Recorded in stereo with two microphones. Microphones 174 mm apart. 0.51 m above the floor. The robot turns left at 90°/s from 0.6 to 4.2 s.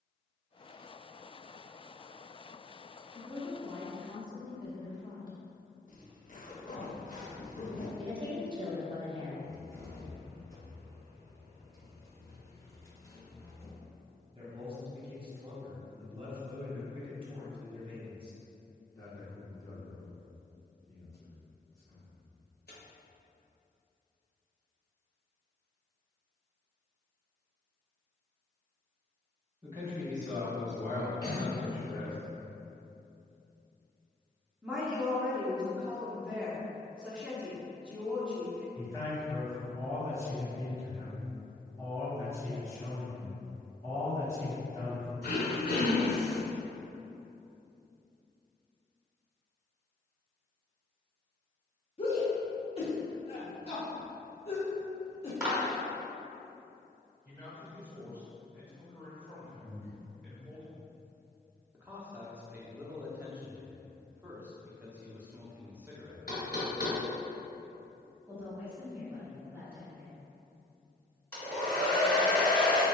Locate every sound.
3.1 s a woman speaking: centre (ahead or behind), 0.7 m; by 5.4 s 25° left (ahead or behind), 0.7 m
5.9 s a zipper: 50° left (ahead or behind), 0.6 m
8.0 s a woman speaking: 30° right (ahead or behind), 0.7 m
9.4 s a cupboard door: 20° left (ahead or behind), 0.8 m
14.3 s a man speaking: 30° right (ahead or behind), 1.1 m
18.9 s a man speaking: 20° left (ahead or behind), 0.9 m
22.7 s tearing paper: 75° left (ahead or behind), 0.8 m
29.6 s a man speaking: 25° right (ahead or behind), 1.6 m
31.2 s cutlery clinking: 25° right (ahead or behind), 1.6 m
34.6 s a woman speaking: 5° right (ahead or behind), 0.7 m
38.8 s a man speaking: 20° left (ahead or behind), 1.5 m
45.2 s throat clearing: 80° left, 1.3 m
52.0 s a shout: 35° left (ahead or behind), 0.9 m
55.4 s a clap: 5° right (ahead or behind), 1.0 m
57.2 s a man speaking: 10° left (ahead or behind), 1.9 m
59.6 s breathing: 15° left (ahead or behind), 1.8 m
61.7 s a man speaking: 10° right (ahead or behind), 0.6 m
66.3 s knocking: 65° left (ahead or behind), 1.6 m
68.3 s a woman speaking: 10° right (ahead or behind), 1.2 m
71.3 s a hair dryer: 10° left (ahead or behind), 1.6 m